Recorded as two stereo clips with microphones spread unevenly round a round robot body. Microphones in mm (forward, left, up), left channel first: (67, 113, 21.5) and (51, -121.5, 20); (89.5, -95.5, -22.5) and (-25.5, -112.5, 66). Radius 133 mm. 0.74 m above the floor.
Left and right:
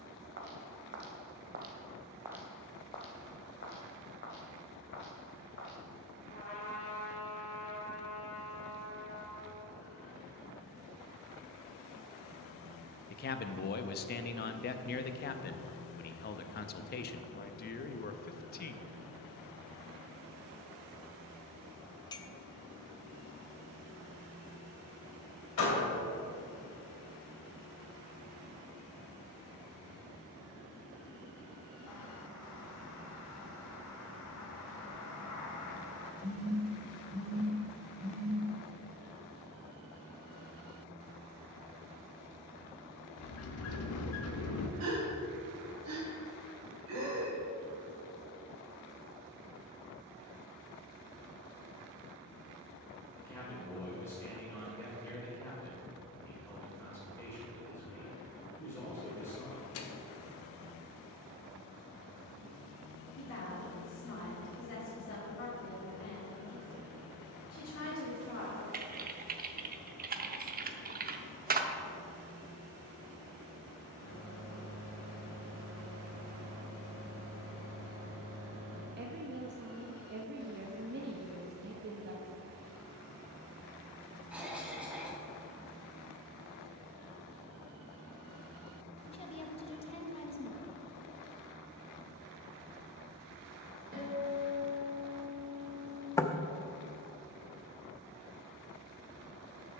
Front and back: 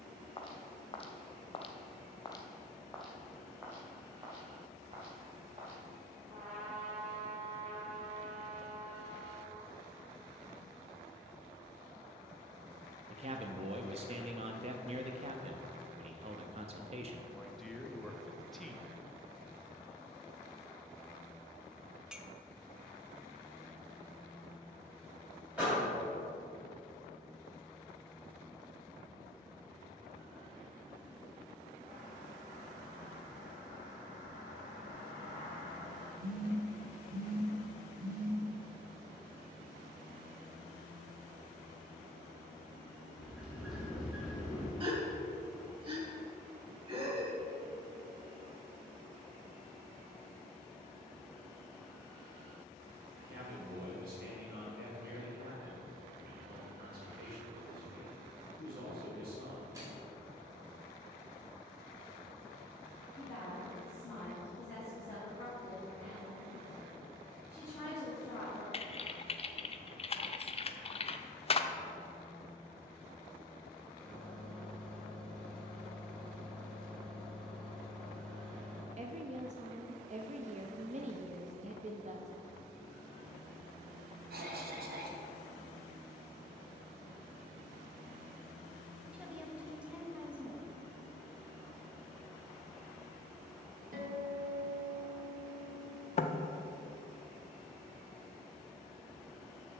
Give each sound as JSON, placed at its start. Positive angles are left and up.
{"t": 0.4, "sound": "footsteps", "azimuth_deg": -55, "distance_m": 1.9}
{"t": 6.3, "sound": "a trumpet", "azimuth_deg": 150, "distance_m": 1.6}
{"t": 13.1, "sound": "a man speaking", "azimuth_deg": 110, "distance_m": 0.5}
{"t": 17.3, "sound": "a man speaking", "azimuth_deg": 50, "distance_m": 0.7}
{"t": 22.1, "sound": "a clink", "azimuth_deg": 25, "distance_m": 0.5}
{"t": 25.6, "sound": "a door slam", "azimuth_deg": 100, "distance_m": 2.5}
{"t": 31.9, "sound": "a bird", "azimuth_deg": 80, "distance_m": 1.4}
{"t": 36.2, "sound": "a phone buzzing", "azimuth_deg": -160, "distance_m": 1.1}
{"t": 43.2, "sound": "a sliding door", "azimuth_deg": 80, "distance_m": 0.8}
{"t": 44.8, "sound": "a gasp", "azimuth_deg": -130, "distance_m": 2.5}
{"t": 53.2, "sound": "a man speaking", "azimuth_deg": 165, "distance_m": 2.5}
{"t": 59.7, "sound": "a microwave", "azimuth_deg": 100, "distance_m": 0.9}
{"t": 63.2, "sound": "a woman speaking", "azimuth_deg": 55, "distance_m": 2.5}
{"t": 68.7, "sound": "typing on a keyboard", "azimuth_deg": -40, "distance_m": 0.7}
{"t": 74.0, "sound": "a microwave", "azimuth_deg": -65, "distance_m": 3.0}
{"t": 79.0, "sound": "a woman speaking", "azimuth_deg": -110, "distance_m": 0.8}
{"t": 84.3, "sound": "a cough", "azimuth_deg": -175, "distance_m": 1.3}
{"t": 89.1, "sound": "a woman speaking", "azimuth_deg": 40, "distance_m": 1.1}
{"t": 93.9, "sound": "a guitar", "azimuth_deg": -150, "distance_m": 2.0}
{"t": 96.2, "sound": "knocking", "azimuth_deg": 5, "distance_m": 0.5}